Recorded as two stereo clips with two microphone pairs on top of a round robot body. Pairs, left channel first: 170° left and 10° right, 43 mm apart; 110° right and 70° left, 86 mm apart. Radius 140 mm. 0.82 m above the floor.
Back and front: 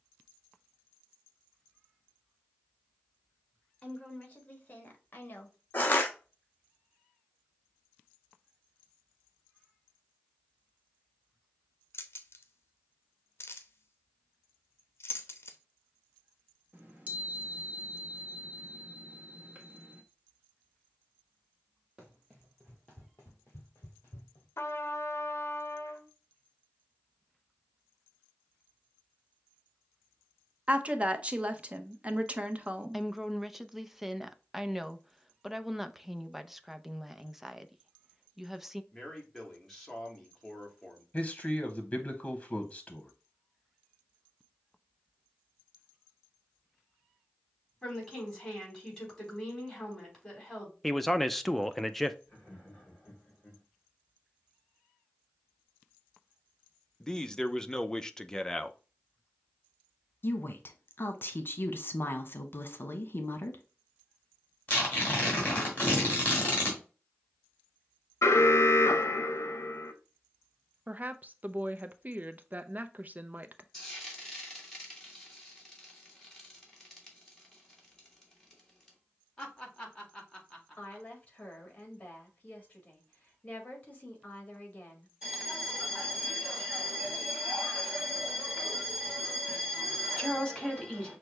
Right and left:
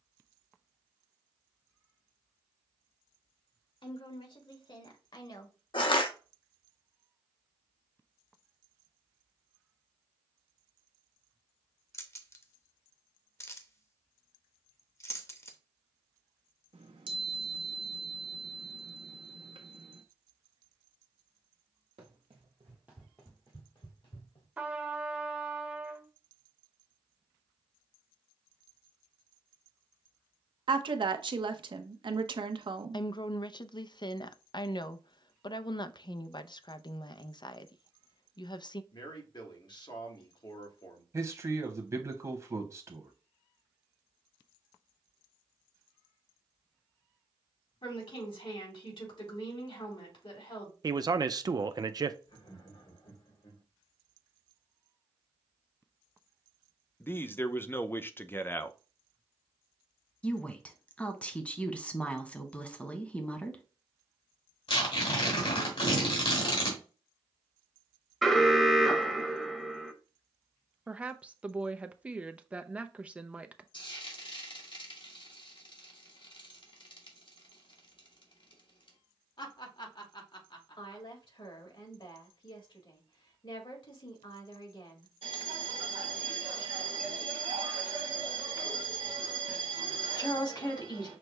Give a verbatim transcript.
I'm grown wretchedly thin, I know. After that she left him, and returned home. I'm grown wretchedly thin, I know, but I will not pain you by describing my anxiety. You have seen Mary Billings saw me chloroform. History of the Biblical Float Store. From the king's hand he took the gleaming helmet that held... He was on his stool in a jiff... These there was no wish to get out. You wait. I'll teach you to smile so blissfully, he muttered. Perhaps the boy had feared that Nackerson might... I left her and Beth yesterday, never to see either again. Charles can't eat.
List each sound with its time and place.
3.8 s a woman speaking: 125° right, 1.9 m; by 5.6 s 150° right, 1.2 m
5.7 s crushing: 135° right, 0.8 m
11.9 s keys jangling: 165° right, 0.8 m
16.7 s a chime: 50° left, 1.0 m
22.0 s running footsteps: 60° left, 1.2 m; by 24.5 s 140° right, 1.5 m
24.6 s a trumpet: 145° left, 0.6 m
30.7 s a woman speaking: 55° left, 0.9 m
32.9 s a woman speaking: 95° right, 0.5 m
38.9 s a man speaking: 110° right, 1.9 m
41.1 s a man speaking: 115° left, 1.1 m
47.8 s a woman speaking: 110° right, 3 m
50.8 s a man speaking: 90° left, 0.6 m
52.2 s laughter: 130° right, 3.5 m
57.0 s a man speaking: 130° right, 0.7 m
60.2 s a woman speaking: straight behind, 1.1 m
64.7 s tearing paper: 130° right, 2.0 m
68.2 s an alarm: 165° left, 0.7 m
70.9 s a woman speaking: 5° right, 0.5 m
73.7 s frying: 110° right, 1.9 m
79.4 s laughter: 120° right, 1.9 m
80.8 s a woman speaking: 130° right, 1.8 m
85.2 s a bell: 80° left, 1.1 m
90.2 s a woman speaking: 120° right, 1.7 m